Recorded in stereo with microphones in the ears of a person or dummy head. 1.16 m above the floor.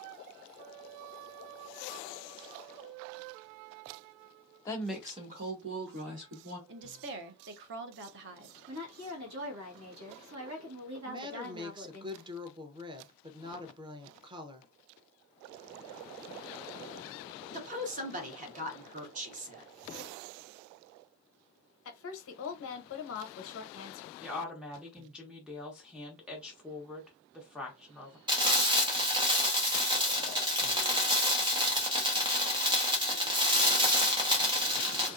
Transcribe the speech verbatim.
Then mix some cold boiled rice with one. In despair, they crawled about the hive. We're not here on a joyride, Major, so I reckon we'll leave out the dime novel. Makes a good durable red, but not a brilliant color. Suppose somebody had gotten hurt, she said. At first, the old man put him off with short answers. The automatic in Jimmy Dale's hand edged forward the fraction of it.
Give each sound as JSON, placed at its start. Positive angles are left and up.
{"t": 4.7, "sound": "a woman speaking", "side_deg": 20, "distance_m": 0.8}
{"t": 6.7, "sound": "a woman speaking", "side_deg": -65, "distance_m": 0.6}
{"t": 8.7, "sound": "a woman speaking", "side_deg": -80, "distance_m": 1.1}
{"t": 11.1, "sound": "a woman speaking", "side_deg": -25, "distance_m": 0.6}
{"t": 17.5, "sound": "a woman speaking", "side_deg": -45, "distance_m": 0.9}
{"t": 21.9, "sound": "a woman speaking", "side_deg": 60, "distance_m": 0.8}
{"t": 24.2, "sound": "a woman speaking", "side_deg": 0, "distance_m": 0.7}
{"t": 28.3, "sound": "frying", "side_deg": -20, "distance_m": 0.6}